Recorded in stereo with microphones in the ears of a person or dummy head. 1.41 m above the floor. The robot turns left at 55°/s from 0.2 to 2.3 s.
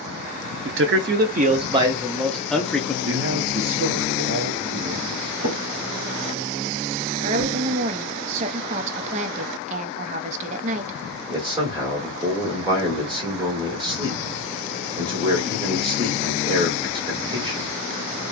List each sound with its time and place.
0.7 s a man speaking: 85° right, 0.5 m; by 2.9 s straight behind, 0.5 m
3.0 s a man speaking: 60° right (ahead or behind), 0.6 m
5.4 s a drawer: 55° right (ahead or behind), 1.1 m
7.2 s a woman speaking: 35° right (ahead or behind), 0.6 m
11.3 s a man speaking: 30° right (ahead or behind), 1.3 m